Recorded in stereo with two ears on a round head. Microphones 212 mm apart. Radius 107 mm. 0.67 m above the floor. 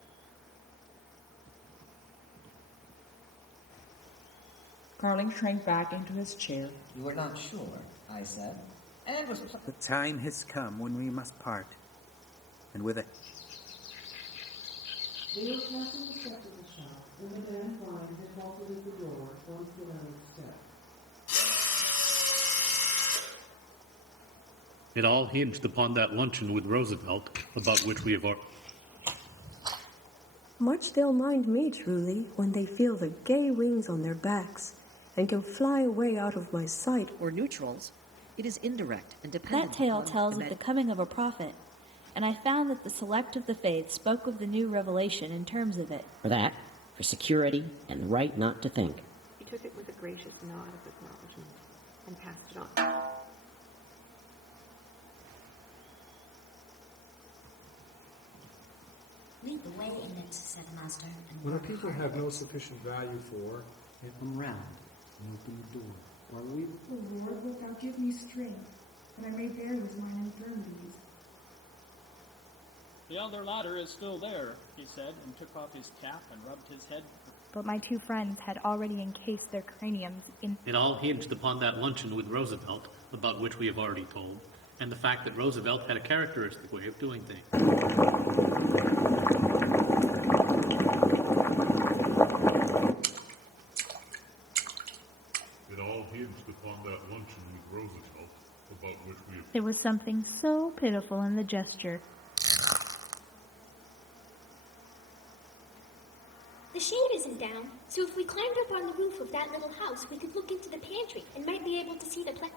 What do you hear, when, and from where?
5.0 s a woman speaking: 30° left (ahead or behind), 1.1 m
6.9 s a man speaking: 25° left (ahead or behind), 4 m
9.7 s a man speaking: 10° left (ahead or behind), 0.6 m
13.1 s a bird: 75° left (ahead or behind), 2.5 m
15.3 s a woman speaking: 20° left (ahead or behind), 9.5 m
21.3 s a drill: 70° left (ahead or behind), 3.5 m
24.9 s a man speaking: 40° right (ahead or behind), 0.8 m
27.4 s footsteps: 40° left (ahead or behind), 0.8 m; by 29.8 s 20° right (ahead or behind), 1.7 m
30.6 s a woman speaking: 10° left (ahead or behind), 1.0 m
37.2 s a man speaking: 40° right (ahead or behind), 0.7 m
39.5 s a woman speaking: 25° right (ahead or behind), 0.8 m
46.2 s a man speaking: 25° right (ahead or behind), 0.6 m
49.4 s a woman speaking: 5° right (ahead or behind), 1.9 m
52.8 s a snare drum: 40° right (ahead or behind), 1.5 m
59.4 s a woman speaking: 45° left (ahead or behind), 4 m
61.4 s a man speaking: 40° left (ahead or behind), 1.7 m
64.2 s a man speaking: 35° left (ahead or behind), 1.9 m
66.9 s a woman speaking: 40° left (ahead or behind), 6.5 m
73.1 s a man speaking: 25° left (ahead or behind), 1.2 m
77.5 s a woman speaking: 5° left (ahead or behind), 0.6 m
80.7 s a man speaking: 55° right (ahead or behind), 1.7 m
87.5 s boiling: 10° left (ahead or behind), 1.1 m
93.0 s a splash: 40° right (ahead or behind), 1.0 m
95.7 s a man speaking: 55° right (ahead or behind), 2.5 m
99.5 s a woman speaking: 5° left (ahead or behind), 0.6 m
102.4 s crushing: 15° right (ahead or behind), 1.0 m
106.7 s a woman speaking: 25° left (ahead or behind), 2 m